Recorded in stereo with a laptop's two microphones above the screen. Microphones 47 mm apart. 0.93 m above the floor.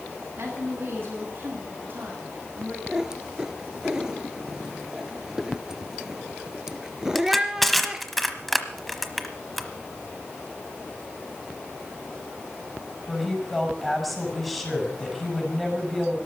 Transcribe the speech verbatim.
That movie is working all the time. Where he felt absolutely sure that he would never be able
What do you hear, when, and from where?
0.4 s a woman speaking: 60° right (ahead or behind), 6.5 m; by 2.8 s 40° right (ahead or behind), 6 m
2.9 s a cat meowing: 10° right (ahead or behind), 1.2 m
7.2 s crushing: centre (ahead or behind), 1.0 m
13.1 s a woman speaking: centre (ahead or behind), 6.5 m